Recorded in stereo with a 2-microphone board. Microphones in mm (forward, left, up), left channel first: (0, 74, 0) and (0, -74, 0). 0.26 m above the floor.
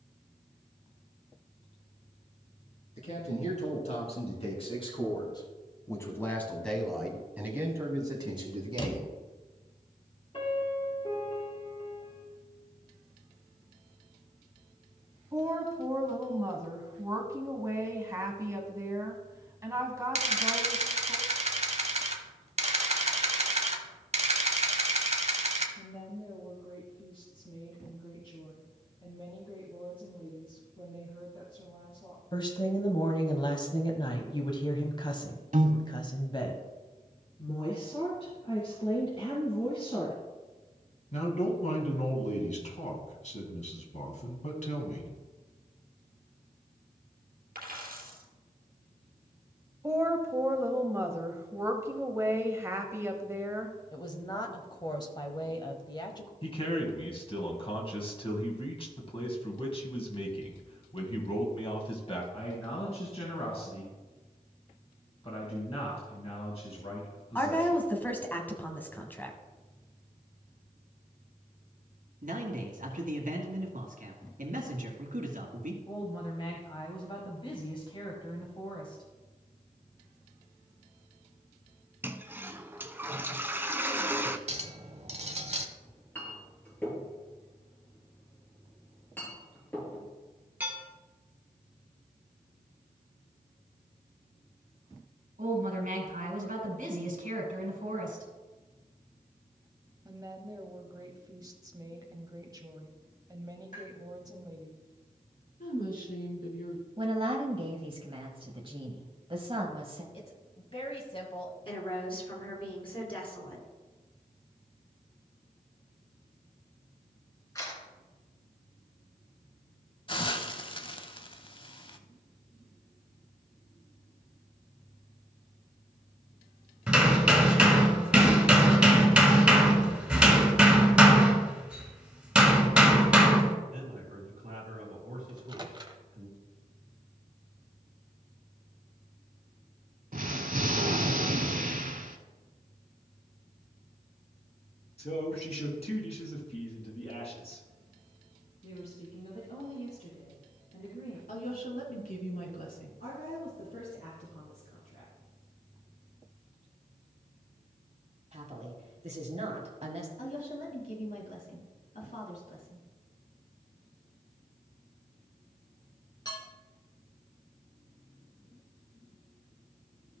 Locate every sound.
3.0 s a man speaking: 55° left (ahead or behind), 3.5 m; by 9.1 s 40° right (ahead or behind), 2.5 m
8.8 s a drawer: 30° left (ahead or behind), 1.0 m
10.3 s a piano: 40° left (ahead or behind), 4 m
15.3 s a woman speaking: 20° right (ahead or behind), 1.8 m
20.1 s a camera shutter: 45° right (ahead or behind), 1.0 m
25.8 s a woman speaking: 35° left (ahead or behind), 2 m
32.3 s a woman speaking: 30° left (ahead or behind), 1.2 m
35.5 s a piano: 60° right (ahead or behind), 0.8 m
37.4 s a woman speaking: 40° left (ahead or behind), 3 m
41.1 s a man speaking: 55° left (ahead or behind), 2.5 m
47.5 s a dropped coin: 85° right, 2 m
49.8 s a woman speaking: 15° right (ahead or behind), 1.0 m
53.9 s a woman speaking: 30° left (ahead or behind), 1.1 m
56.4 s a man speaking: 40° left (ahead or behind), 2 m
62.3 s a man speaking: 40° left (ahead or behind), 2.5 m
67.3 s a woman speaking: 15° left (ahead or behind), 1.4 m
72.2 s a man speaking: 60° right (ahead or behind), 2 m
75.9 s a woman speaking: 35° left (ahead or behind), 1.4 m
82.0 s a toilet flushing: 15° right (ahead or behind), 0.5 m
84.5 s a clink: 45° right (ahead or behind), 0.9 m
85.8 s a clink: 10° left (ahead or behind), 3 m
90.6 s dishes clattering: 10° right (ahead or behind), 2.5 m
95.4 s a woman speaking: 60° right (ahead or behind), 2.5 m
100.0 s a woman speaking: 25° right (ahead or behind), 1.2 m
103.7 s tapping: 65° left (ahead or behind), 4 m
105.6 s a woman speaking: 70° left (ahead or behind), 3 m
107.0 s a woman speaking: 35° right (ahead or behind), 1.3 m
110.1 s a woman speaking: 40° left (ahead or behind), 2 m
111.7 s a woman speaking: 35° left (ahead or behind), 3 m
117.5 s a camera shutter: 20° left (ahead or behind), 3 m
120.1 s a hiss: 35° left (ahead or behind), 0.6 m
126.9 s hammering: 5° right (ahead or behind), 1.7 m
133.6 s a man speaking: 55° right (ahead or behind), 2.5 m
135.3 s a microwave: 30° right (ahead or behind), 0.9 m
140.1 s an explosion: 65° right (ahead or behind), 0.9 m
145.0 s a man speaking: 45° left (ahead or behind), 3 m
148.6 s a woman speaking: 50° left (ahead or behind), 3 m
151.3 s a woman speaking: 65° left (ahead or behind), 3 m
153.0 s a woman speaking: 70° left (ahead or behind), 3 m
158.3 s a woman speaking: 45° right (ahead or behind), 2.0 m
160.2 s a woman speaking: 65° left (ahead or behind), 3.5 m
166.2 s dishes clattering: 30° left (ahead or behind), 2.5 m